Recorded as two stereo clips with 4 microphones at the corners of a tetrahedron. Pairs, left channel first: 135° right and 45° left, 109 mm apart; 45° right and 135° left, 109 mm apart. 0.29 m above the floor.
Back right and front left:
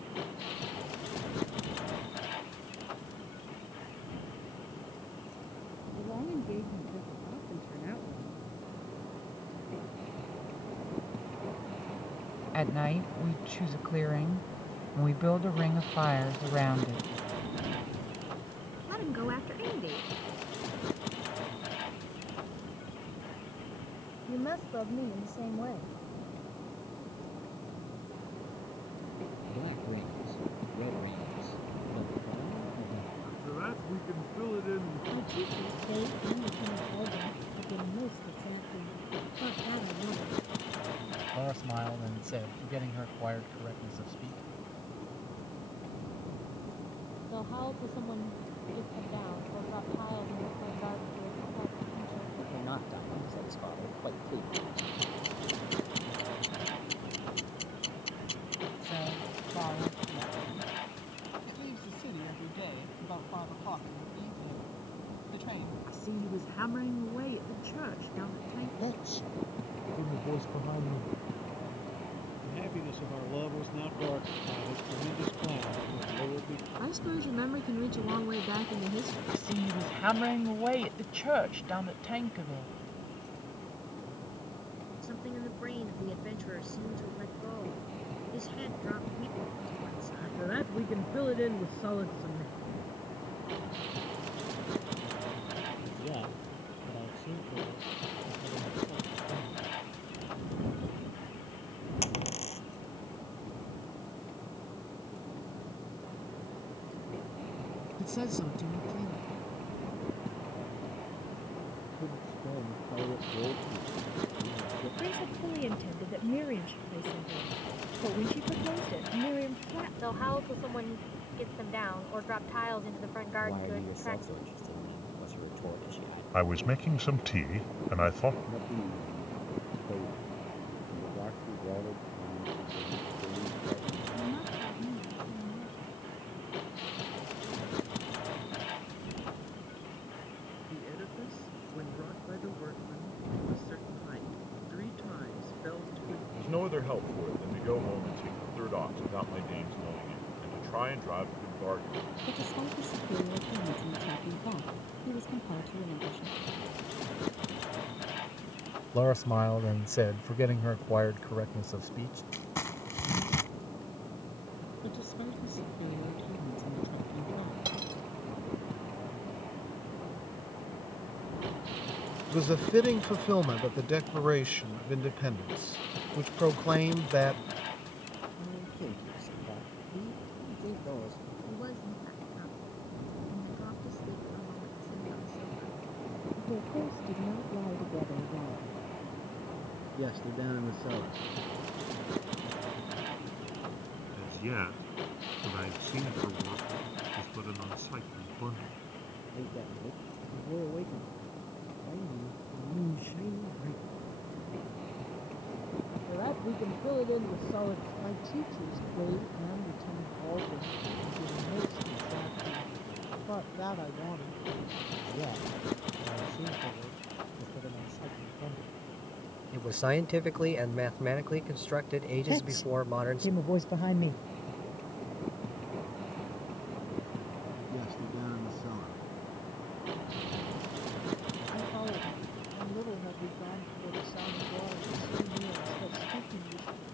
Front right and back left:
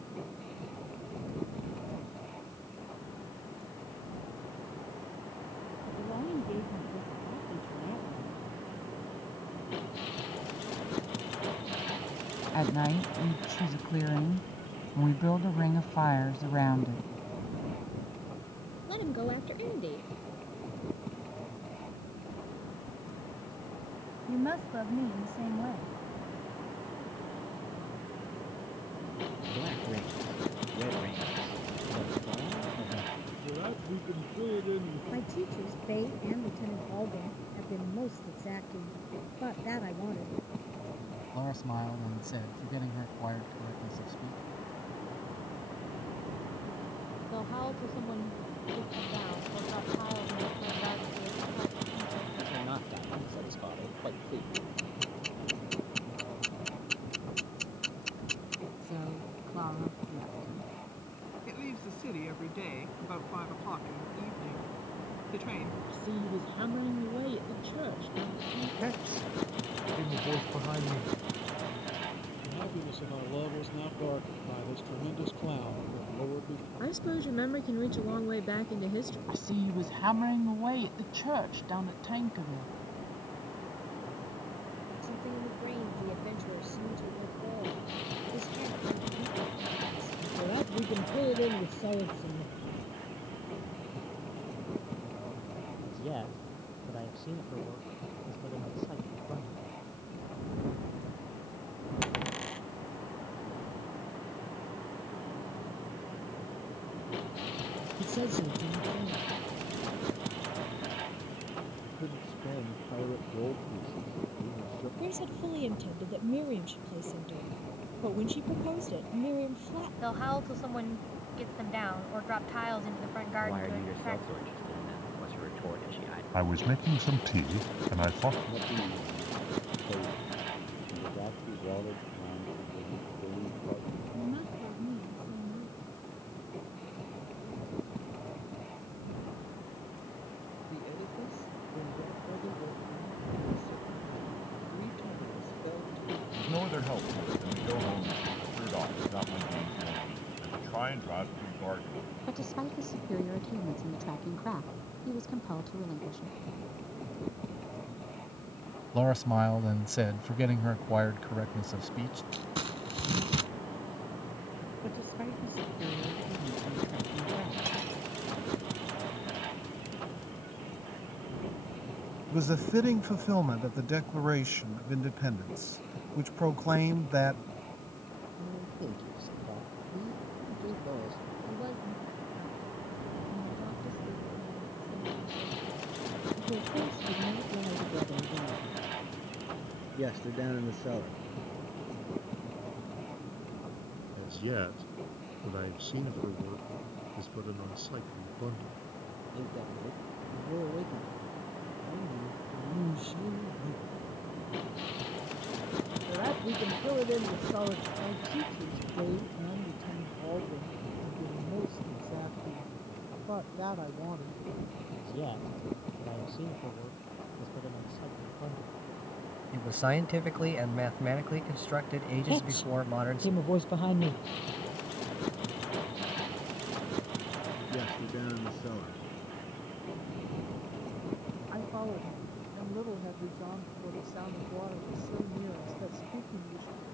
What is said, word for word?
At night, we choose a clearing, and we build a ring of fires around it. Let him go after Andy. You must love me in the same way. Black rings, red rings. So that we can fill it in. My teachers, Faye and Lieutenant Baldwin, have been most exacting, but that I wanted. Laura smiled and said, forgetting her acquired correctness of speech. They'll howl till someone puts them down. They'll drop tiles and they'll play darts to a complex creature. They're not dying, said his father, quite clear. So, Laura left him. It leaves the city every day, about five o'clock in the evening. The train. I see he was hammering away at the church down the train. That's came a voice behind me. The happiness of our love was now darkened by this tremendous cloud of lower beat. I suppose your memory can reach a long way back into history. I see he was hammering away at the church down at Tankerville. Something in the brain of the adventurer seemed to let go. His head dropped weakly. After that, we can fill it in with solid cement. Yes, but I have seen it before before I have touched the front. It said so to me plainly. Couldn't spend pirate gold pieces. Grace had fully intended that Miriam should play centaur, but when she proposed it, Miriam flat. They'll howl till someone gets them down, or drop tiles into the front garden. Why are you yourself so interested in them? Was her retort as she eyed. I was making some tea, and I thought. Let the evening fade, and the darkly welded lines begin growing slightly. You must love me in the same way. The edifice, when brought by the workmen to a certain height, three times fell to the. There's no other help for it than to go home and take the third ox without my games going on, and to try and drive through the garden. But despite his superior achievements in extracting craft, he was compelled to relinquish it. Laura smiled and said, forgetting her acquired correctness of speech. But despite his superior achievements in extracting craft. It was a fitting fulfillment of the Declaration of Independence, which proclaimed that. Oh, thank you, said Paul. Please drink those. He was in fact happy, and they dropped asleep for a moment sitting on the sofa. Their hosts did not lie together again. Yes, they're down in the cellar. As yet, what I have seen of her work is but an unsightly bundle. Ain't that right? And we're awakened. Finally, you snow right. After that, we can fill it in with solid. My teachers, Faye and Lieutenant Baldwin, have been most exacting, but that I wanted. As yet, what I have seen of her work is but an unsightly bundle. It was scientifically and mathematically constructed ages That's before modern. Came a voice behind me. Yes, they're down in the cellar. I followed him, and little had we gone before the sound of water was so near us that speaking was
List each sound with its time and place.
6.0 s a woman speaking: 60° right; by 8.4 s 65° right
12.5 s a woman speaking: 60° right
18.9 s a woman speaking: 20° right
24.3 s a woman speaking: 175° right
29.5 s a man speaking: 145° right
33.2 s a man speaking: 145° left
35.1 s a woman speaking: 105° right
41.3 s a man speaking: 30° right
47.3 s a woman speaking: 85° right
52.4 s a man speaking: 170° left
54.5 s ticking: 130° right
58.8 s a woman speaking: 165° left
61.5 s a woman speaking: 120° right
65.9 s a woman speaking: 165° left
68.8 s a man speaking: 150° right
72.4 s a man speaking: 55° right
76.8 s a woman speaking: straight ahead
79.3 s a woman speaking: 120° left
85.0 s a woman speaking: 145° left
90.2 s a man speaking: 55° right
95.8 s a man speaking: 135° right
102.0 s a dropped coin: 125° right
108.0 s a man speaking: 140° left
111.8 s a man speaking: 80° right
115.0 s a woman speaking: 150° left
120.0 s a woman speaking: 130° right
123.4 s a man speaking: 120° right
126.3 s a man speaking: 140° left
128.5 s a man speaking: 50° right
134.1 s a woman speaking: 155° left
140.7 s a woman speaking: 55° right
146.3 s a man speaking: straight ahead
152.3 s a woman speaking: 130° right
158.9 s a man speaking: 140° right
162.3 s crumpling: 160° left
164.8 s a woman speaking: 150° right
167.7 s cutlery clinking: 80° left
172.3 s a man speaking: 110° left
178.4 s a man speaking: 170° left
181.5 s a woman speaking: 175° left
186.4 s a woman speaking: 160° left
190.0 s a man speaking: 80° left
194.2 s a man speaking: 110° left
199.3 s a man speaking: 155° left
205.9 s a man speaking: 170° right
208.0 s a woman speaking: 170° left
214.9 s a man speaking: 80° right
219.5 s a man speaking: 100° left
222.3 s a man speaking: 85° right
227.7 s a man speaking: straight ahead
231.5 s a woman speaking: 175° right